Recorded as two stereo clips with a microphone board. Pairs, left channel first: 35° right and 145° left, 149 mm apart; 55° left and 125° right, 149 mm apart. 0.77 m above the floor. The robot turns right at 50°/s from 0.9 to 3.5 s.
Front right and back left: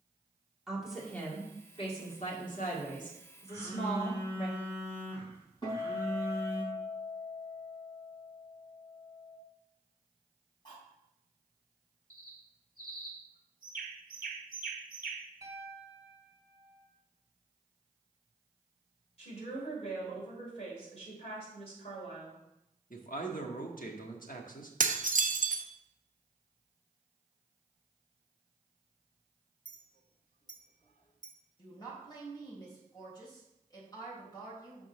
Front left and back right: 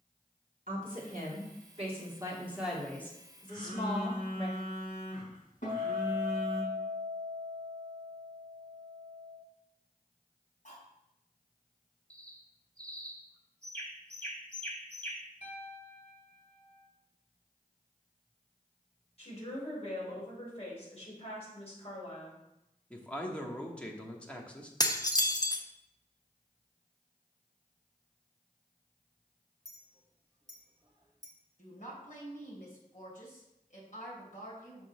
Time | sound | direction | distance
0.7 | a woman speaking | 125° right | 2.0 m
3.5 | a phone buzzing | 35° left | 4 m
5.6 | a guitar | 25° left | 4 m
10.7 | cutlery clinking | 25° left | 3.5 m
12.1 | a bird | 140° left | 1.4 m
15.4 | a piano | 80° left | 1.3 m
19.2 | a woman speaking | 10° left | 3 m
22.9 | a man speaking | 25° right | 1.1 m
24.8 | dishes clattering | 120° left | 0.6 m
29.6 | a clink | 55° right | 1.5 m
31.6 | a woman speaking | 30° left | 3.5 m